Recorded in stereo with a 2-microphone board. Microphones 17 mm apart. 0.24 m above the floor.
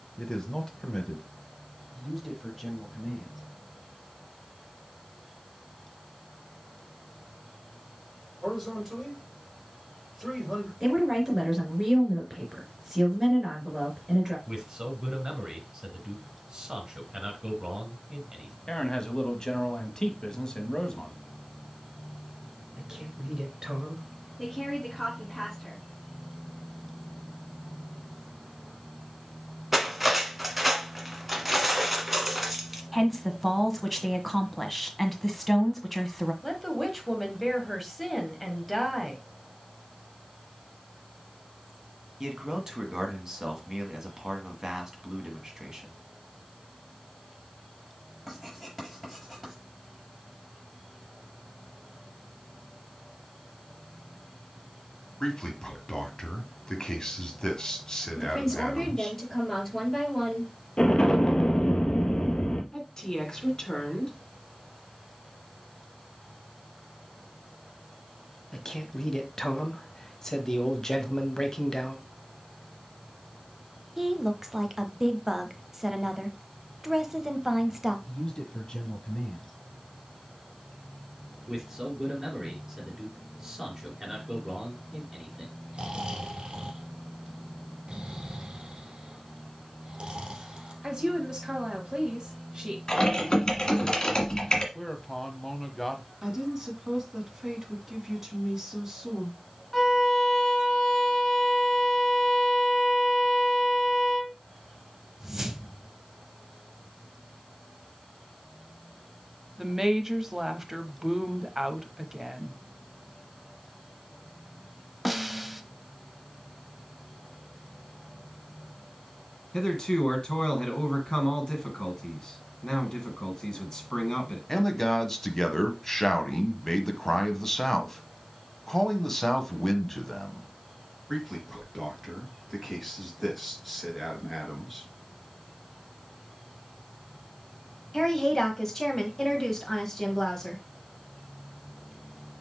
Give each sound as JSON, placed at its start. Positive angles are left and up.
{"t": 0.2, "sound": "a man speaking", "side_deg": 35, "distance_m": 1.1}
{"t": 1.9, "sound": "a man speaking", "side_deg": 5, "distance_m": 1.7}
{"t": 8.4, "sound": "a man speaking", "side_deg": -5, "distance_m": 5.0}
{"t": 10.8, "sound": "a woman speaking", "side_deg": -20, "distance_m": 3.5}
{"t": 14.5, "sound": "a man speaking", "side_deg": -40, "distance_m": 2.5}
{"t": 18.7, "sound": "a man speaking", "side_deg": 40, "distance_m": 1.3}
{"t": 22.8, "sound": "a man speaking", "side_deg": -35, "distance_m": 2.5}
{"t": 24.4, "sound": "a woman speaking", "side_deg": 15, "distance_m": 3.5}
{"t": 29.7, "sound": "cutlery clinking", "side_deg": -5, "distance_m": 1.3}
{"t": 32.9, "sound": "a woman speaking", "side_deg": 0, "distance_m": 1.4}
{"t": 36.4, "sound": "a woman speaking", "side_deg": 0, "distance_m": 1.6}
{"t": 42.2, "sound": "a man speaking", "side_deg": -30, "distance_m": 2.0}
{"t": 48.3, "sound": "writing", "side_deg": 0, "distance_m": 5.0}
{"t": 55.2, "sound": "a man speaking", "side_deg": 35, "distance_m": 1.8}
{"t": 58.1, "sound": "a woman speaking", "side_deg": 10, "distance_m": 4.5}
{"t": 60.8, "sound": "an explosion", "side_deg": 45, "distance_m": 1.3}
{"t": 62.7, "sound": "a woman speaking", "side_deg": 30, "distance_m": 2.5}
{"t": 68.5, "sound": "a man speaking", "side_deg": 30, "distance_m": 1.3}
{"t": 74.0, "sound": "a woman speaking", "side_deg": -15, "distance_m": 1.0}
{"t": 78.1, "sound": "a man speaking", "side_deg": 40, "distance_m": 2.5}
{"t": 81.5, "sound": "a man speaking", "side_deg": -15, "distance_m": 3.0}
{"t": 85.7, "sound": "snoring", "side_deg": -50, "distance_m": 1.9}
{"t": 90.8, "sound": "a woman speaking", "side_deg": -35, "distance_m": 1.8}
{"t": 92.9, "sound": "typing on a keyboard", "side_deg": 40, "distance_m": 1.8}
{"t": 94.8, "sound": "a man speaking", "side_deg": 15, "distance_m": 1.1}
{"t": 96.2, "sound": "a woman speaking", "side_deg": -20, "distance_m": 2.5}
{"t": 99.7, "sound": "a violin", "side_deg": 15, "distance_m": 1.4}
{"t": 105.2, "sound": "a whoosh", "side_deg": -20, "distance_m": 0.8}
{"t": 109.6, "sound": "a woman speaking", "side_deg": -20, "distance_m": 0.9}
{"t": 115.0, "sound": "a snare drum", "side_deg": -5, "distance_m": 0.6}
{"t": 119.5, "sound": "a man speaking", "side_deg": 40, "distance_m": 2.0}
{"t": 124.5, "sound": "a man speaking", "side_deg": 20, "distance_m": 1.2}
{"t": 131.1, "sound": "a man speaking", "side_deg": 5, "distance_m": 4.0}
{"t": 137.9, "sound": "a woman speaking", "side_deg": 15, "distance_m": 1.4}